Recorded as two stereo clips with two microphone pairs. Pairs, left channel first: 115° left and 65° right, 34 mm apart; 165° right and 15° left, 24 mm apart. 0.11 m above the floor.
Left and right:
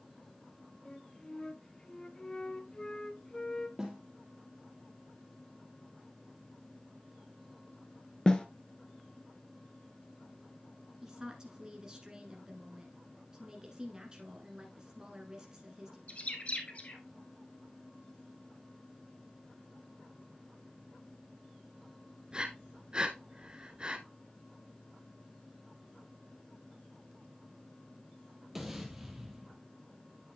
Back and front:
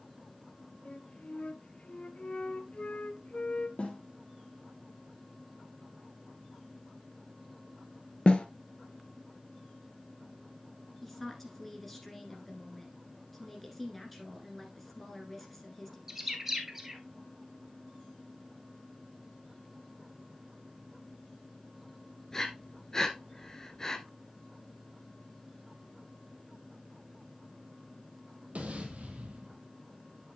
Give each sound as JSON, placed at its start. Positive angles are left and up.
{"t": 0.8, "sound": "a flute", "azimuth_deg": -175, "distance_m": 0.5}
{"t": 3.8, "sound": "a snare drum", "azimuth_deg": -135, "distance_m": 3.0}
{"t": 8.3, "sound": "a snare drum", "azimuth_deg": 180, "distance_m": 0.8}
{"t": 11.0, "sound": "a woman speaking", "azimuth_deg": -80, "distance_m": 1.3}
{"t": 16.1, "sound": "a bird", "azimuth_deg": 80, "distance_m": 1.2}
{"t": 22.3, "sound": "breathing", "azimuth_deg": -105, "distance_m": 0.9}
{"t": 28.6, "sound": "an explosion", "azimuth_deg": 15, "distance_m": 1.3}